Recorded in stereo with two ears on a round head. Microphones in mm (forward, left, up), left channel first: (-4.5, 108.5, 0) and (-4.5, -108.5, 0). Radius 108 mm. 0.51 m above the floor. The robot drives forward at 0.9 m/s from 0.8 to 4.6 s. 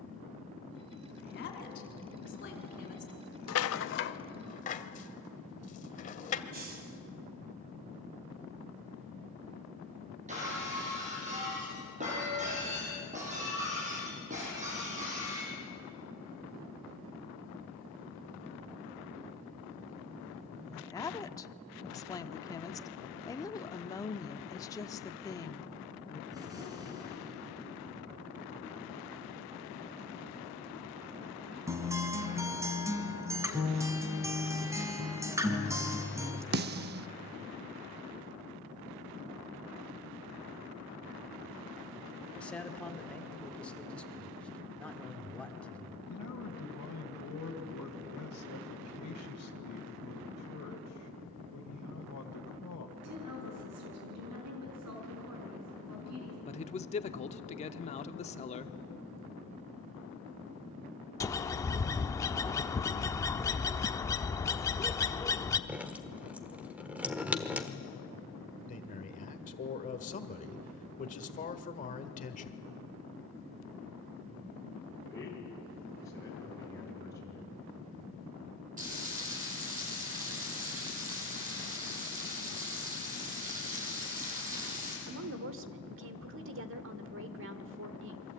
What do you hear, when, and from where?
1.2 s a woman speaking: 45° left (ahead or behind), 4.5 m; by 3.1 s 35° left (ahead or behind), 6 m
3.5 s a rattle: 65° left (ahead or behind), 0.8 m; by 6.4 s 35° left (ahead or behind), 1.3 m
6.5 s a hiss: 40° right (ahead or behind), 1.9 m
10.3 s breaking glass: 30° right (ahead or behind), 7 m
20.7 s a woman speaking: 15° left (ahead or behind), 0.7 m
26.3 s a gunshot: 15° right (ahead or behind), 5.5 m
31.7 s a guitar: 10° right (ahead or behind), 1.7 m
36.5 s a snare drum: 45° right (ahead or behind), 0.6 m
42.3 s a man speaking: 5° left (ahead or behind), 1.5 m
46.1 s a man speaking: 70° left (ahead or behind), 2 m
53.0 s a woman speaking: 80° right, 6 m
56.5 s a man speaking: 30° left (ahead or behind), 1.0 m
61.2 s a bird: 15° left (ahead or behind), 0.8 m
65.7 s dripping: 5° right (ahead or behind), 1.3 m
68.7 s a man speaking: 35° left (ahead or behind), 1.7 m
75.0 s a man speaking: 15° left (ahead or behind), 6.5 m
78.8 s frying: 35° right (ahead or behind), 8 m
85.1 s a woman speaking: 55° right (ahead or behind), 1.5 m